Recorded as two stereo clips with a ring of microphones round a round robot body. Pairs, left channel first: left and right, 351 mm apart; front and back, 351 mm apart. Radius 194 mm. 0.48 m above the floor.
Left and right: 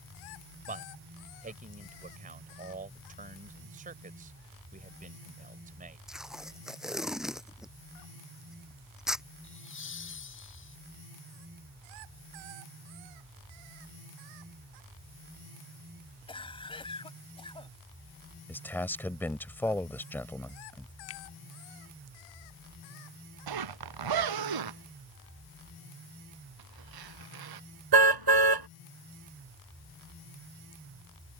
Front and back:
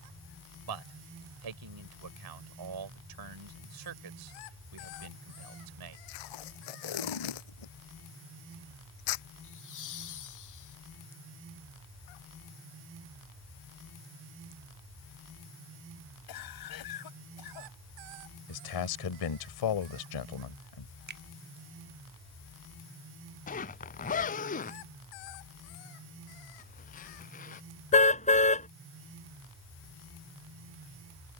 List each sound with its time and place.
0.7 s a man speaking: 160° right
6.1 s tape being pulled: straight ahead
9.4 s laughter: 35° left
16.3 s a cough: 15° left
18.5 s a man speaking: 5° left
21.1 s a finger snap: 125° left
23.5 s a zipper: 70° right
27.9 s a car horn: 75° right